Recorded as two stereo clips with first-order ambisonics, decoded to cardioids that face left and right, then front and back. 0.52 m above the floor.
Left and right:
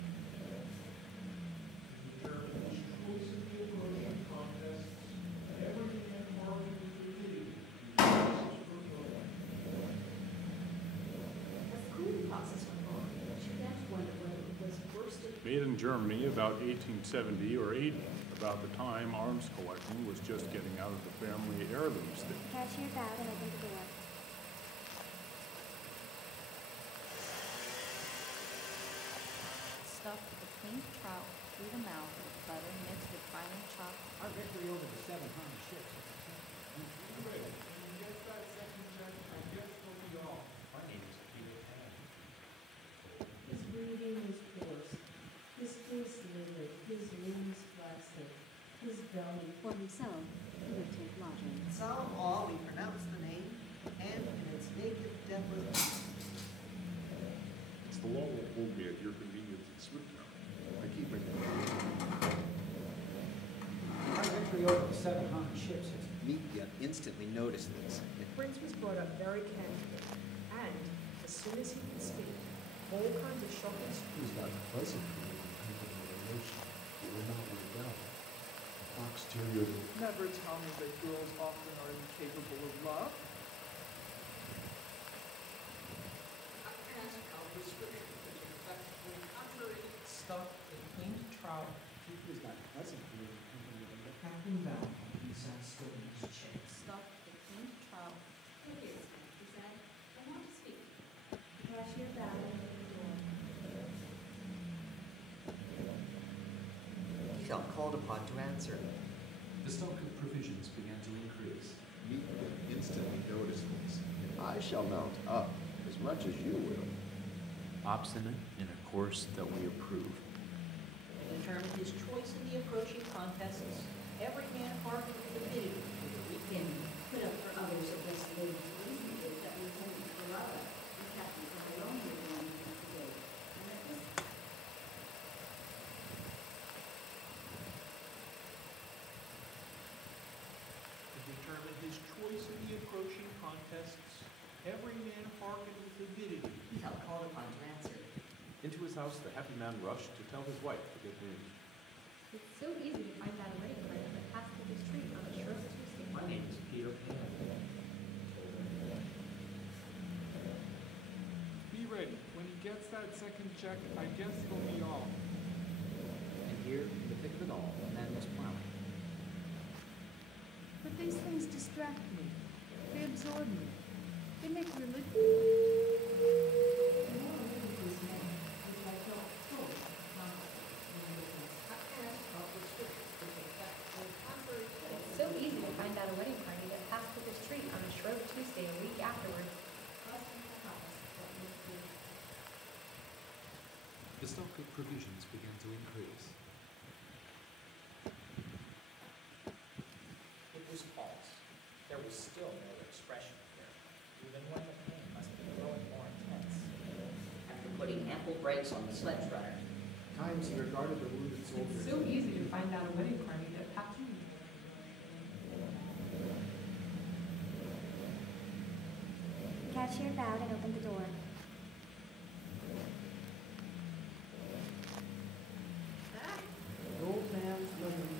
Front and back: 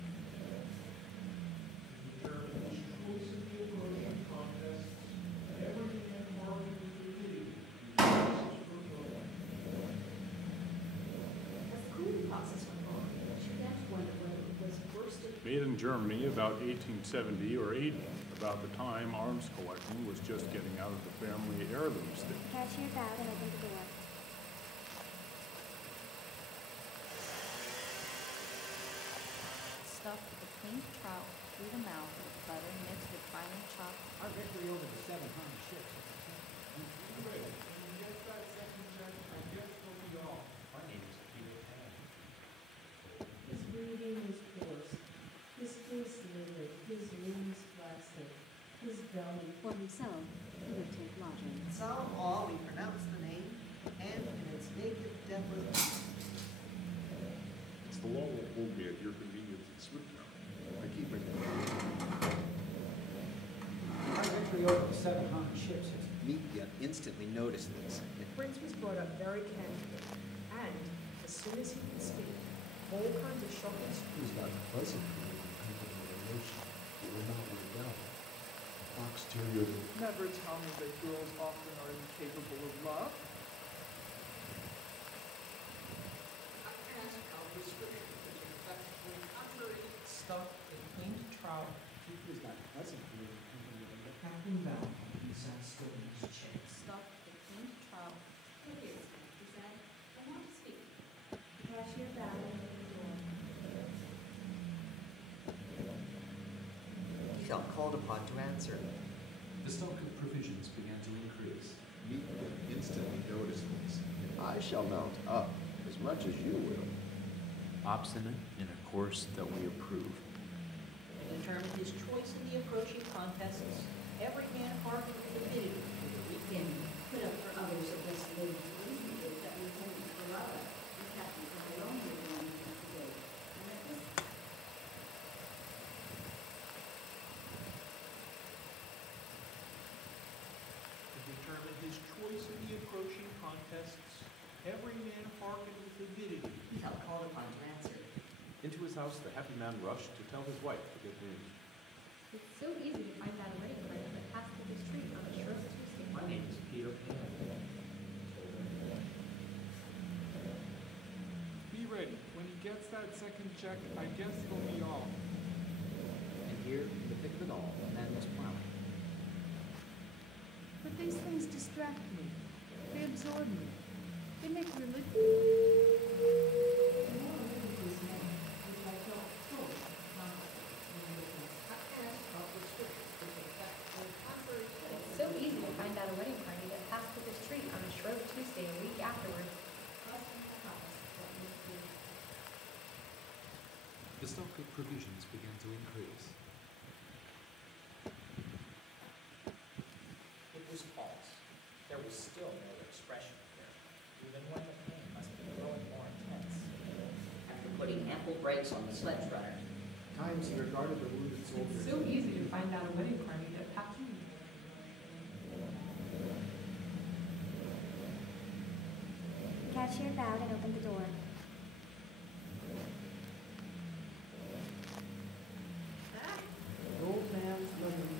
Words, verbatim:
Made in Germany about eighteen seventy or eighty, about the time arms collecting was just getting out of the family heirloom stage. Catch your bag and open the door. Stuffed with a cleaned trout through the mouth with butter mixed with finely chopped. I read three over the seven hundred ships. Great. Can you get that second check? I guess we'll be all. My name is Peter Pan. His breathing was coarse. His face livid, his limbs flaccid, his belly. For himself, he would take lodging. In solemn awe, we pronounce the name, and in its naked desolate. It's the law will hold me at your convenience in Swifttown. I keep my name. Our entry over the seven hundred ships. Media instantly noticed this. The prince was brought up very candidly, and as soon as he could speak, all kinds of shocking stories about the pleasant food. It will not work out. Fox Terrier. Never tell me that girls often are incapable of love. I ask how prescription is effectively contrary. Stuffed with cleaned trout. Keith was not pleasant for the company of the Captain Valentine sat still in his chair. Stuffed with cleaned trout. It is, he said. I want to speak. The cashier bowed and opened the door. Felt called upon to answer. The stock of provisions began to increase. Media instantly noticed this. I shall mount up as much as you will. Obstinate in a course that we approve. To determine his choice in the approaching contests, every man argued with avidity for the weekend. Put up for others of this lady's reasonable that Lieutenant Ferrara and Captain Castellone were going to today. And that this determine his choice in the approaching contests, every man hearkened with avidity. He felt called upon to answer. Into his house, the happy man rushed to tell his wife the good news. It's so easy to find that away for him that passed through the street on the shortest escape. My name is Peter Pan. Be ready. When he gets that second check, I guess he'll be all. And here, in the thick of it all, the man was plowing. But these things distract me. They absorb me. They make religion. It's so easy to find out a wedding party that passed through the street on a Shrove Tuesday a week afterward. The stock of provisions began to increase. Was false. There was still no expression here, even when the pain must have been growing more intense. After putting ample brakes on the sledge runner, times he regarded the wounded soldier. It's so easy to find out a wedding party that passed through. The cashier bowed and opened the door. The old man's living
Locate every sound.
1.9 s a man speaking: 115° left, 7 m
8.0 s a door slam: 120° left, 2 m
11.7 s a woman speaking: 145° right, 1.9 m
15.4 s a man speaking: 100° right, 0.7 m
22.4 s a woman speaking: 20° left, 0.8 m
27.0 s a blender: 115° left, 6.5 m
29.8 s a woman speaking: straight ahead, 0.6 m
34.2 s a man speaking: 140° right, 0.9 m
37.0 s a man speaking: 140° left, 7 m
40.7 s a man speaking: 95° left, 3 m
43.5 s a woman speaking: 105° left, 4 m
49.6 s a woman speaking: 55° left, 0.8 m
51.6 s a man speaking: 90° left, 2 m
55.7 s breaking glass: 155° left, 4.5 m
57.9 s a man speaking: 75° right, 1.2 m
61.3 s a drawer: 105° left, 1.2 m
64.2 s a man speaking: 165° right, 3 m
66.2 s a man speaking: 75° left, 0.8 m
68.4 s a man speaking: 100° right, 1.7 m
74.1 s a man speaking: 10° left, 1.2 m
79.9 s a woman speaking: 90° left, 1.0 m
86.6 s a man speaking: 160° left, 6.5 m
90.0 s a woman speaking: 170° left, 2 m
92.2 s a man speaking: 130° right, 1.4 m
94.2 s a man speaking: 155° left, 3 m
96.7 s a woman speaking: 135° right, 1.3 m
98.6 s a woman speaking: 120° left, 7 m
101.6 s a woman speaking: 140° left, 6 m
107.4 s a woman speaking: 30° right, 1.2 m
109.6 s a man speaking: 145° right, 3.5 m
112.0 s a man speaking: 105° left, 1.2 m
114.4 s a man speaking: 55° left, 0.7 m
117.8 s a man speaking: 60° right, 0.6 m
121.2 s a man speaking: 160° right, 2 m
126.5 s a woman speaking: 125° left, 7 m
128.7 s a woman speaking: 125° left, 6.5 m
134.2 s chopping: 15° left, 0.5 m
141.1 s a man speaking: 105° right, 1.5 m
146.7 s a woman speaking: 155° right, 5 m
148.6 s a man speaking: 150° right, 1.0 m
152.3 s a woman speaking: 140° right, 4.5 m
156.1 s a man speaking: 100° left, 4.5 m
161.7 s a man speaking: 120° left, 1.0 m
166.4 s a man speaking: 60° right, 1.1 m
170.8 s a woman speaking: 160° left, 0.7 m
175.2 s an alarm: 140° right, 3 m
177.1 s a woman speaking: 95° left, 4 m
181.7 s a man speaking: 160° right, 1.6 m
184.9 s a woman speaking: 100° right, 2.5 m
190.0 s a woman speaking: 135° left, 6 m
194.2 s a man speaking: 50° left, 1.3 m
200.5 s a man speaking: 120° right, 2.5 m
207.5 s a man speaking: 175° right, 5 m
210.1 s a man speaking: 140° right, 1.2 m
211.6 s a woman speaking: 145° left, 4 m
213.9 s a woman speaking: 95° left, 6.5 m
219.7 s a woman speaking: 55° right, 1.2 m
226.1 s a woman speaking: straight behind, 2 m